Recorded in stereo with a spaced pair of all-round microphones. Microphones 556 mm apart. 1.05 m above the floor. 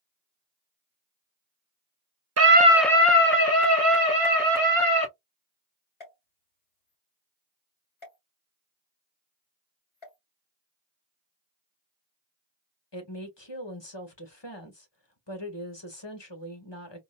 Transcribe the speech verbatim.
It may kill in self-defense, but it is essentially not a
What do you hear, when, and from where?
2.4 s a scream: 30° right (ahead or behind), 0.6 m; by 5.1 s 40° left (ahead or behind), 2 m
6.0 s a pop: 60° left (ahead or behind), 2.5 m
12.9 s a woman speaking: 50° left (ahead or behind), 1.3 m